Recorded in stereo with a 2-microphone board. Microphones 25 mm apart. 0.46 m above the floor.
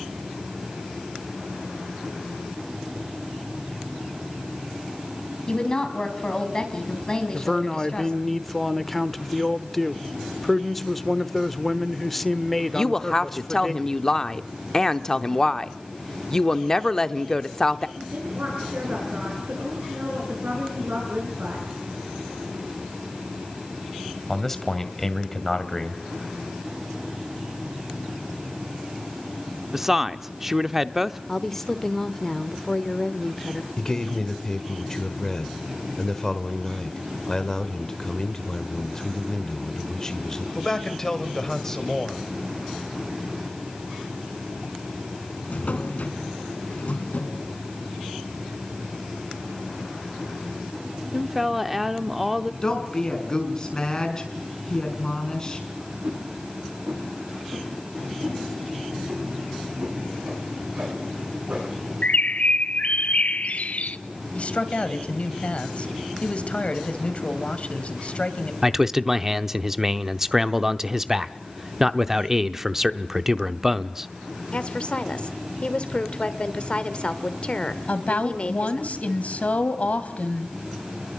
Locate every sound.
5.5 s a woman speaking: 30° left (ahead or behind), 4 m
7.3 s a man speaking: 5° left (ahead or behind), 1.3 m
12.7 s a woman speaking: 25° left (ahead or behind), 0.7 m
18.0 s a woman speaking: 75° right (ahead or behind), 5.5 m
24.3 s a man speaking: 15° left (ahead or behind), 2 m
29.7 s a woman speaking: 10° right (ahead or behind), 0.7 m
31.3 s a woman speaking: 15° left (ahead or behind), 1.0 m
33.8 s a man speaking: 25° left (ahead or behind), 1.6 m
40.5 s a man speaking: 20° left (ahead or behind), 2.5 m
45.5 s a drawer: 80° left, 3 m
51.1 s a woman speaking: 10° right (ahead or behind), 0.9 m
52.6 s a woman speaking: 30° left (ahead or behind), 5 m
56.0 s a whoosh: 55° right (ahead or behind), 8.5 m
62.0 s a bird: 65° left (ahead or behind), 0.5 m
64.3 s a man speaking: 55° left (ahead or behind), 2 m
68.6 s a man speaking: 15° right (ahead or behind), 0.7 m
74.5 s a woman speaking: 45° left (ahead or behind), 1.6 m
77.9 s a woman speaking: 65° left (ahead or behind), 2.5 m